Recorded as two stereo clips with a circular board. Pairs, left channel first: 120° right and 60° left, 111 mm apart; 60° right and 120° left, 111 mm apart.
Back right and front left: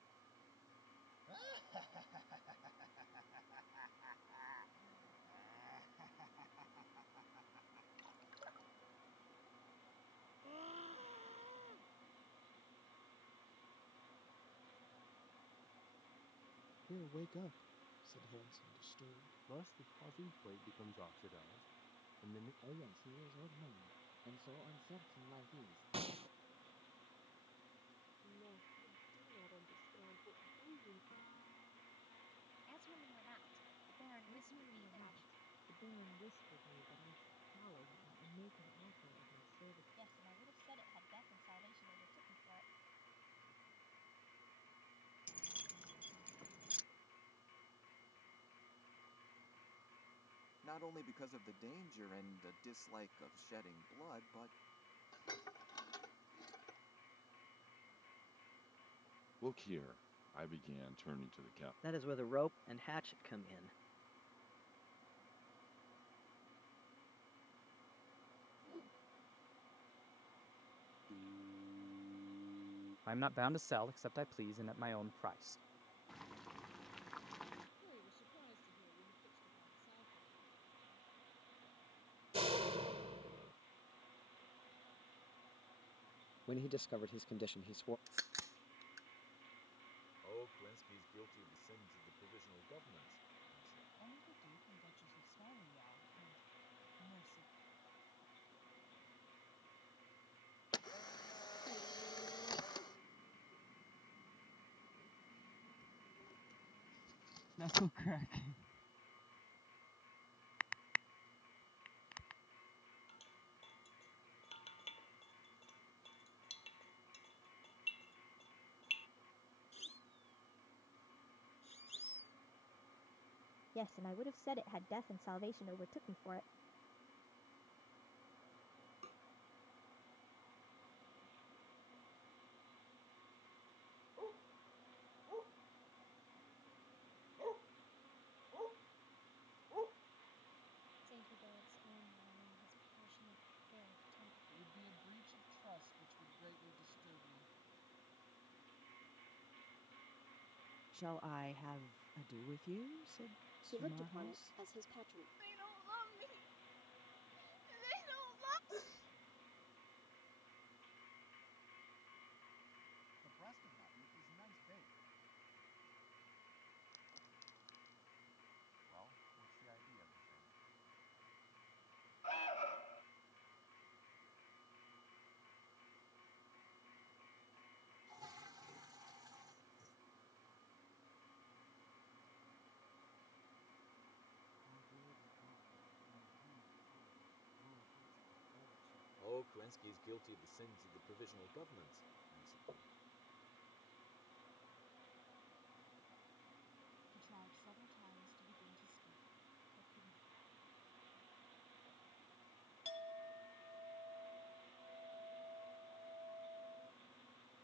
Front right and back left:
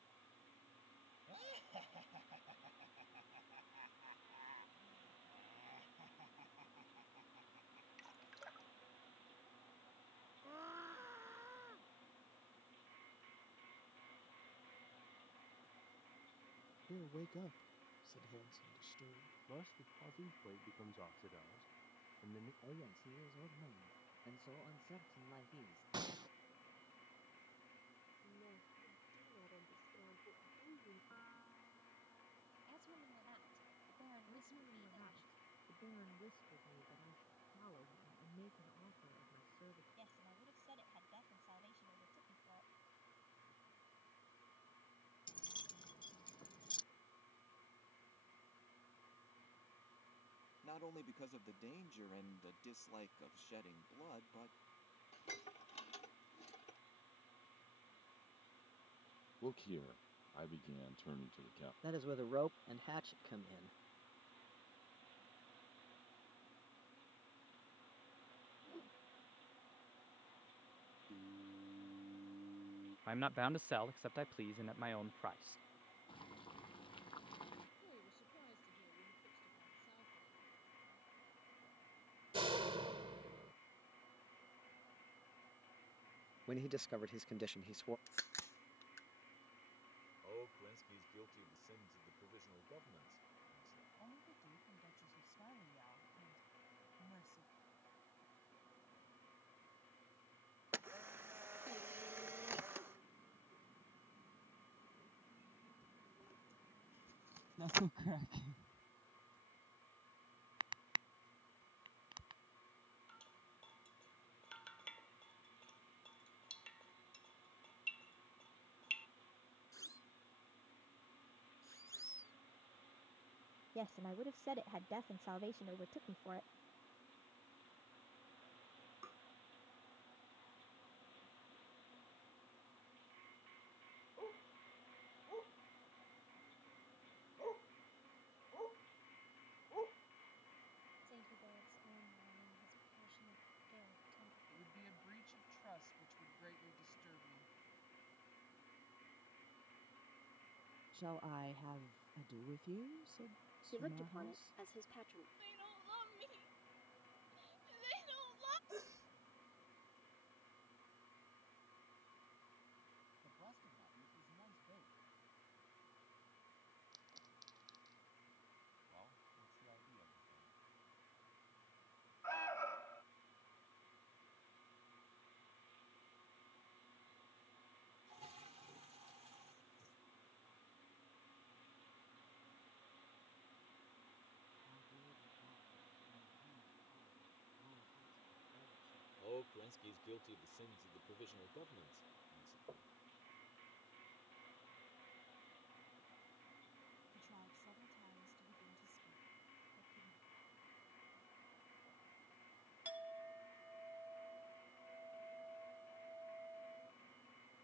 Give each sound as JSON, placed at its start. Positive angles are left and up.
{"t": 1.3, "sound": "laughter", "azimuth_deg": 105}
{"t": 8.0, "sound": "dripping", "azimuth_deg": 35}
{"t": 10.4, "sound": "a scream", "azimuth_deg": 55}
{"t": 16.9, "sound": "a man speaking", "azimuth_deg": -90}
{"t": 19.5, "sound": "a man speaking", "azimuth_deg": -110}
{"t": 22.6, "sound": "a man speaking", "azimuth_deg": 20}
{"t": 25.9, "sound": "a gunshot", "azimuth_deg": 75}
{"t": 28.2, "sound": "a woman speaking", "azimuth_deg": -65}
{"t": 31.1, "sound": "a piano", "azimuth_deg": -135}
{"t": 32.7, "sound": "a woman speaking", "azimuth_deg": 160}
{"t": 34.3, "sound": "a woman speaking", "azimuth_deg": -100}
{"t": 40.0, "sound": "a woman speaking", "azimuth_deg": 100}
{"t": 45.3, "sound": "keys jangling", "azimuth_deg": -15}
{"t": 50.6, "sound": "a man speaking", "azimuth_deg": -60}
{"t": 55.1, "sound": "dishes clattering", "azimuth_deg": -70}
{"t": 59.4, "sound": "a man speaking", "azimuth_deg": -35}
{"t": 61.8, "sound": "a man speaking", "azimuth_deg": 160}
{"t": 68.7, "sound": "a whoosh", "azimuth_deg": 20}
{"t": 71.1, "sound": "singing", "azimuth_deg": 90}
{"t": 73.1, "sound": "a man speaking", "azimuth_deg": 55}
{"t": 76.1, "sound": "boiling", "azimuth_deg": -35}
{"t": 77.8, "sound": "a woman speaking", "azimuth_deg": -95}
{"t": 82.3, "sound": "a door slam", "azimuth_deg": 85}
{"t": 86.5, "sound": "a man speaking", "azimuth_deg": -155}
{"t": 88.1, "sound": "a crack", "azimuth_deg": 0}
{"t": 90.2, "sound": "a man speaking", "azimuth_deg": 180}
{"t": 94.0, "sound": "a woman speaking", "azimuth_deg": -125}
{"t": 100.7, "sound": "a camera shutter", "azimuth_deg": -170}
{"t": 107.6, "sound": "a crack", "azimuth_deg": 160}
{"t": 113.1, "sound": "dripping", "azimuth_deg": -140}
{"t": 119.7, "sound": "a siren", "azimuth_deg": -120}
{"t": 123.8, "sound": "a woman speaking", "azimuth_deg": 180}
{"t": 129.0, "sound": "tapping", "azimuth_deg": 55}
{"t": 134.2, "sound": "a dog barking", "azimuth_deg": 0}
{"t": 141.1, "sound": "a woman speaking", "azimuth_deg": 85}
{"t": 144.5, "sound": "a woman speaking", "azimuth_deg": 25}
{"t": 150.9, "sound": "a woman speaking", "azimuth_deg": 140}
{"t": 153.7, "sound": "a woman speaking", "azimuth_deg": 15}
{"t": 155.4, "sound": "crying", "azimuth_deg": 125}
{"t": 158.7, "sound": "a sneeze", "azimuth_deg": 180}
{"t": 163.2, "sound": "a man speaking", "azimuth_deg": 150}
{"t": 166.9, "sound": "a pop", "azimuth_deg": 175}
{"t": 168.9, "sound": "a man speaking", "azimuth_deg": 125}
{"t": 172.2, "sound": "an alarm", "azimuth_deg": -125}
{"t": 178.1, "sound": "a toilet flushing", "azimuth_deg": 110}
{"t": 184.6, "sound": "a man speaking", "azimuth_deg": 75}
{"t": 189.2, "sound": "a man speaking", "azimuth_deg": -65}
{"t": 192.7, "sound": "knocking", "azimuth_deg": 70}
{"t": 197.1, "sound": "a woman speaking", "azimuth_deg": 100}
{"t": 202.8, "sound": "a clink", "azimuth_deg": 45}